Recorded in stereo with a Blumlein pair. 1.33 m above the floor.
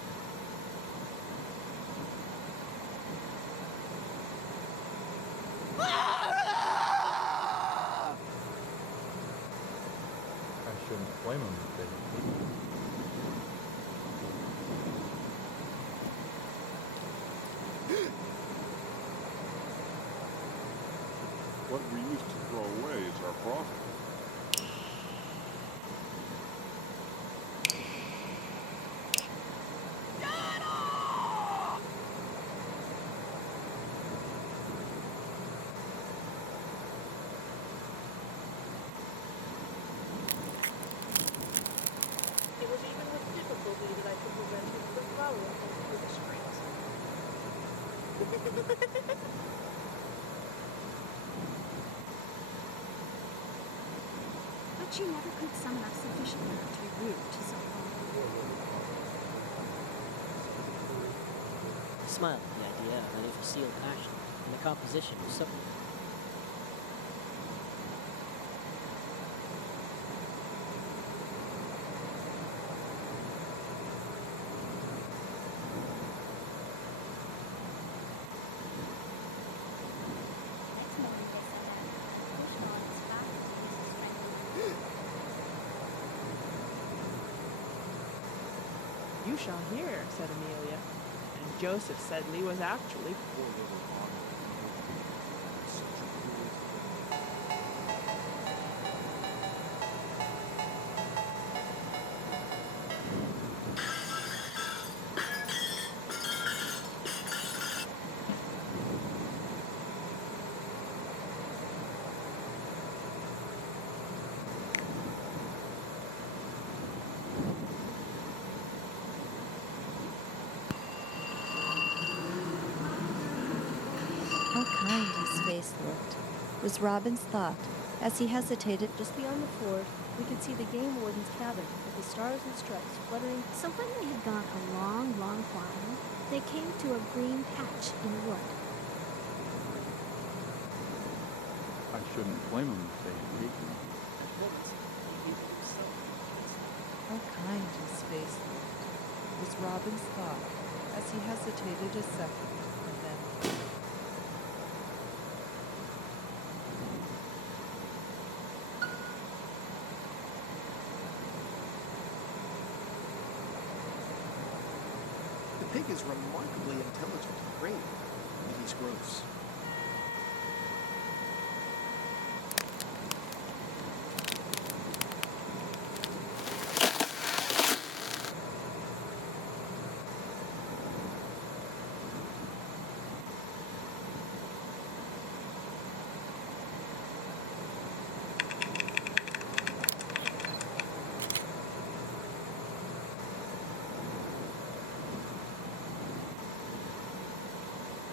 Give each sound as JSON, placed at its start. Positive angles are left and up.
{"t": 5.8, "sound": "a scream", "azimuth_deg": 30}
{"t": 10.7, "sound": "a man speaking", "azimuth_deg": 20}
{"t": 15.7, "sound": "running footsteps", "azimuth_deg": 65}
{"t": 17.9, "sound": "a gasp", "azimuth_deg": -55}
{"t": 21.7, "sound": "a man speaking", "azimuth_deg": -20}
{"t": 24.5, "sound": "dripping", "azimuth_deg": 0}
{"t": 30.2, "sound": "a shout", "azimuth_deg": 10}
{"t": 40.3, "sound": "a crack", "azimuth_deg": -70}
{"t": 42.6, "sound": "a woman speaking", "azimuth_deg": 50}
{"t": 48.2, "sound": "laughter", "azimuth_deg": 55}
{"t": 54.8, "sound": "a woman speaking", "azimuth_deg": 25}
{"t": 58.1, "sound": "a man speaking", "azimuth_deg": -60}
{"t": 62.0, "sound": "a man speaking", "azimuth_deg": 55}
{"t": 80.7, "sound": "a woman speaking", "azimuth_deg": 70}
{"t": 84.5, "sound": "a gasp", "azimuth_deg": 50}
{"t": 89.2, "sound": "a woman speaking", "azimuth_deg": 15}
{"t": 93.3, "sound": "a man speaking", "azimuth_deg": -60}
{"t": 97.1, "sound": "a ringtone", "azimuth_deg": -55}
{"t": 103.8, "sound": "breaking glass", "azimuth_deg": 20}
{"t": 108.3, "sound": "a snare drum", "azimuth_deg": 60}
{"t": 114.7, "sound": "a finger snap", "azimuth_deg": 70}
{"t": 120.7, "sound": "a phone ringing", "azimuth_deg": 20}
{"t": 124.5, "sound": "a woman speaking", "azimuth_deg": -5}
{"t": 129.0, "sound": "a woman speaking", "azimuth_deg": 25}
{"t": 133.5, "sound": "a woman speaking", "azimuth_deg": -30}
{"t": 141.9, "sound": "a man speaking", "azimuth_deg": 30}
{"t": 144.2, "sound": "a man speaking", "azimuth_deg": -70}
{"t": 147.1, "sound": "a woman speaking", "azimuth_deg": 10}
{"t": 153.4, "sound": "an explosion", "azimuth_deg": -10}
{"t": 158.8, "sound": "a piano", "azimuth_deg": -45}
{"t": 165.6, "sound": "a man speaking", "azimuth_deg": 40}
{"t": 169.6, "sound": "a flute", "azimuth_deg": 70}
{"t": 172.5, "sound": "a crack", "azimuth_deg": 20}
{"t": 188.4, "sound": "typing on a keyboard", "azimuth_deg": 35}
{"t": 189.9, "sound": "a camera shutter", "azimuth_deg": -70}